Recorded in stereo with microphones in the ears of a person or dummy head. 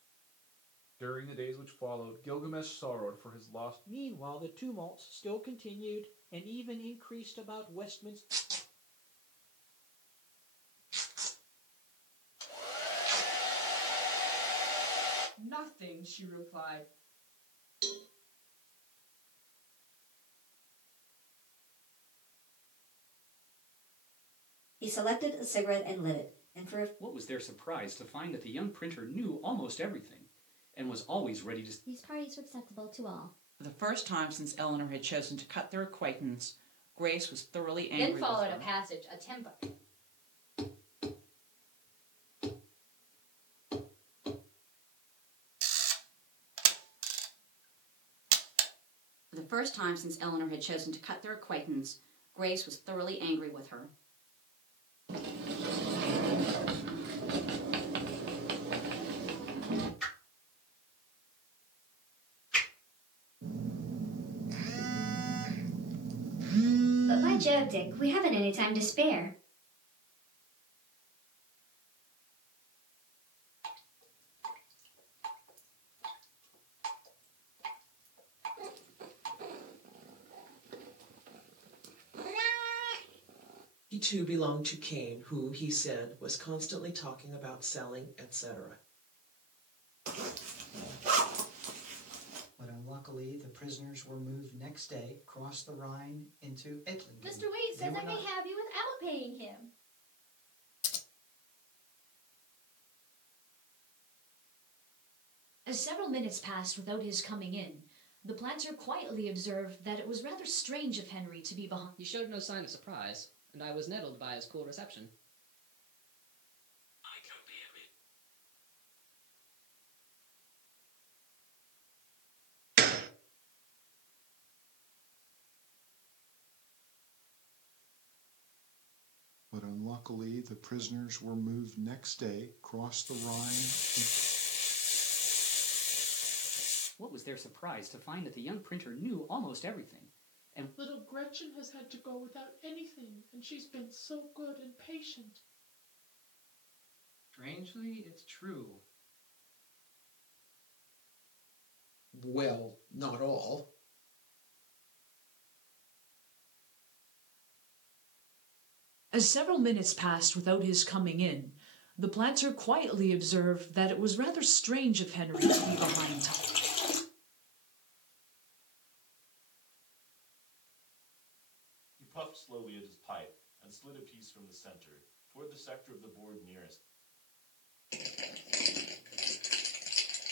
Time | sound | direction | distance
1.0 | a man speaking | 10° left (ahead or behind) | 0.7 m
3.9 | a man speaking | 5° left (ahead or behind) | 0.6 m
8.3 | tearing paper | 20° right (ahead or behind) | 1.2 m
12.4 | a hair dryer | 20° left (ahead or behind) | 2.5 m
15.4 | a woman speaking | 85° right | 2.5 m
17.8 | a cowbell | 65° right (ahead or behind) | 1.5 m
24.8 | a woman speaking | 15° left (ahead or behind) | 2.5 m
27.0 | a man speaking | 5° left (ahead or behind) | 1.4 m
31.9 | a woman speaking | 5° right (ahead or behind) | 0.9 m
33.6 | a woman speaking | 55° right (ahead or behind) | 1.0 m
38.0 | a woman speaking | centre (ahead or behind) | 3 m
39.6 | a thud | 10° left (ahead or behind) | 1.1 m
45.6 | a camera shutter | 70° right (ahead or behind) | 0.9 m
49.3 | a woman speaking | 70° right (ahead or behind) | 1.3 m
55.1 | a sliding door | 60° right (ahead or behind) | 1.2 m
60.0 | a whoosh | centre (ahead or behind) | 3 m
63.4 | a phone buzzing | 65° right (ahead or behind) | 1.1 m
67.1 | a woman speaking | 50° right (ahead or behind) | 2.5 m
73.6 | dripping | 70° right (ahead or behind) | 3 m
78.6 | a cat meowing | 45° right (ahead or behind) | 0.8 m
83.9 | a woman speaking | 5° left (ahead or behind) | 3 m
90.1 | a zipper | 40° right (ahead or behind) | 1.4 m
92.6 | a man speaking | centre (ahead or behind) | 3.5 m
97.2 | a woman speaking | 10° right (ahead or behind) | 3 m
100.8 | scissors | 45° left (ahead or behind) | 0.8 m
105.7 | a woman speaking | 60° right (ahead or behind) | 2.0 m
112.0 | a man speaking | 50° right (ahead or behind) | 0.7 m
117.0 | whispering | 70° left (ahead or behind) | 0.7 m
122.8 | a gunshot | 50° right (ahead or behind) | 0.6 m
129.5 | a man speaking | 70° right (ahead or behind) | 0.7 m
133.1 | frying | 30° left (ahead or behind) | 0.7 m
137.0 | a man speaking | 15° left (ahead or behind) | 0.9 m
140.8 | a woman speaking | 10° left (ahead or behind) | 1.7 m
147.3 | a man speaking | 5° right (ahead or behind) | 3.5 m
152.1 | a woman speaking | 60° left (ahead or behind) | 1.2 m
159.1 | a woman speaking | 80° right | 0.9 m
165.3 | a toilet flushing | 30° left (ahead or behind) | 0.6 m
172.0 | a man speaking | 5° right (ahead or behind) | 3.5 m
177.9 | crushing | 15° left (ahead or behind) | 1.3 m